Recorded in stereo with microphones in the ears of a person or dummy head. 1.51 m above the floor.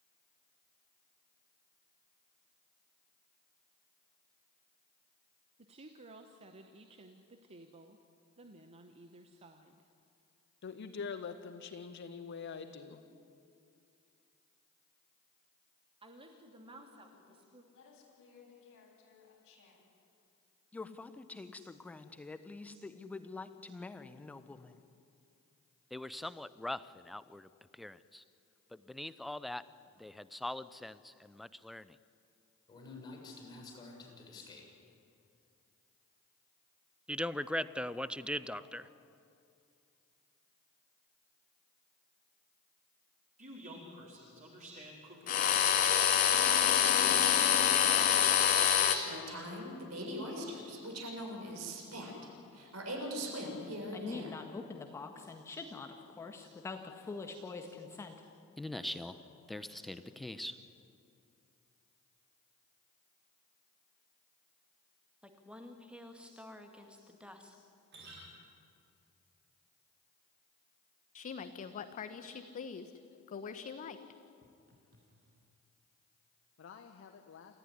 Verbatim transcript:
The two girls sat at each end of the table, the men on either side. Don't you dare let them change any way I do. I lifted the mouse out with a spoon. Let us clear the character of Chan. Your father takes for granted at least that you would like to marry a nobleman. They were somewhat rough in outward appearance, but beneath all that, they had solid sense and much learning. There were no knights to mask our attempted escape. You don't regret, though, what you did, Doctor? Few young persons understand cooking. For a time, the baby oysters, which are known as spat, are able to swim here and there. I need not open the box, and should not, of course, without the foolish boy's consent. In a nutshell, there's the state of the case. Like one pale star against the dusk. She might give what parties she pleased, go where she liked. But I have at last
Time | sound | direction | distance
5.6 | a woman speaking | 35° right (ahead or behind) | 0.8 m
10.6 | a woman speaking | 60° left (ahead or behind) | 1.7 m
16.0 | a woman speaking | 30° right (ahead or behind) | 2.5 m
17.7 | a woman speaking | 75° left (ahead or behind) | 9.5 m
20.7 | a woman speaking | 5° left (ahead or behind) | 1.1 m
25.9 | a man speaking | 5° right (ahead or behind) | 0.5 m
32.7 | a man speaking | 25° left (ahead or behind) | 7 m
37.1 | a man speaking | 5° right (ahead or behind) | 0.5 m
43.4 | a man speaking | 45° right (ahead or behind) | 4.5 m
45.3 | a drill | 45° left (ahead or behind) | 2 m
49.0 | a woman speaking | 90° right | 6.5 m
53.9 | a woman speaking | 10° left (ahead or behind) | 1.5 m
58.6 | a man speaking | centre (ahead or behind) | 0.9 m
65.2 | a woman speaking | 10° right (ahead or behind) | 1.9 m
67.9 | a guitar | 65° right (ahead or behind) | 5 m
71.2 | a woman speaking | 40° left (ahead or behind) | 1.3 m
74.4 | footsteps | 40° right (ahead or behind) | 2 m
76.6 | a man speaking | 70° left (ahead or behind) | 1.4 m